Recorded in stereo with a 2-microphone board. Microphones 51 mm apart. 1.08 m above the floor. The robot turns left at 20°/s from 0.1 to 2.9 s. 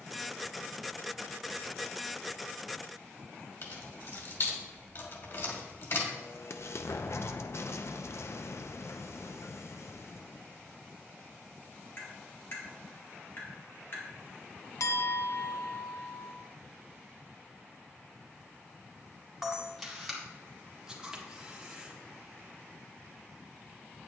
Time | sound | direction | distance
3.6 | keys jangling | 60° left (ahead or behind) | 2 m
6.1 | an explosion | 60° left (ahead or behind) | 0.5 m
12.0 | tapping | 50° left (ahead or behind) | 2.5 m
14.8 | a clink | 80° left | 0.7 m
19.4 | a camera shutter | centre (ahead or behind) | 2 m
20.9 | a camera shutter | 15° right (ahead or behind) | 1.4 m